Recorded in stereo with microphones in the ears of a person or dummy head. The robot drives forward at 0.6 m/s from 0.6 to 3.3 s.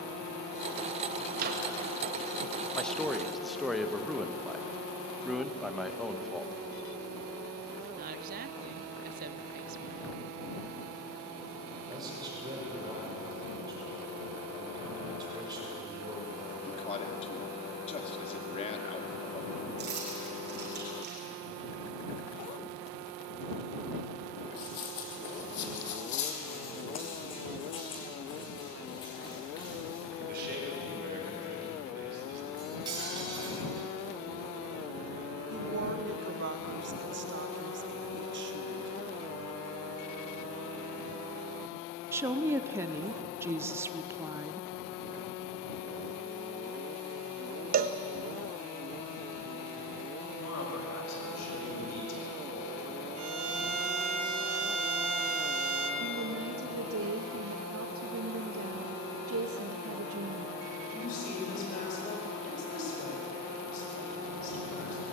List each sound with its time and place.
1.4 s a microwave: 55° right (ahead or behind), 1.7 m; by 1.7 s 60° right (ahead or behind), 1.6 m
2.7 s a man speaking: 10° left (ahead or behind), 0.7 m; by 6.5 s 5° left (ahead or behind), 1.0 m
8.0 s a woman speaking: 55° right (ahead or behind), 0.8 m
11.9 s a man speaking: 30° right (ahead or behind), 6 m
16.6 s a man speaking: 30° left (ahead or behind), 2.5 m
19.8 s keys jangling: 45° right (ahead or behind), 3 m
24.6 s running footsteps: 45° left (ahead or behind), 1.8 m; by 30.0 s 20° left (ahead or behind), 6 m
30.3 s a man speaking: 60° right (ahead or behind), 5.5 m
32.6 s cutlery clinking: 30° right (ahead or behind), 5 m
35.5 s a woman speaking: 45° right (ahead or behind), 1.1 m
42.1 s a woman speaking: 15° right (ahead or behind), 0.5 m
47.7 s a cowbell: 35° right (ahead or behind), 0.5 m
50.4 s a man speaking: 85° left, 7 m
53.2 s a violin: 90° right, 2.5 m
56.0 s a woman speaking: 55° right (ahead or behind), 0.7 m
60.9 s a woman speaking: 40° left (ahead or behind), 6.5 m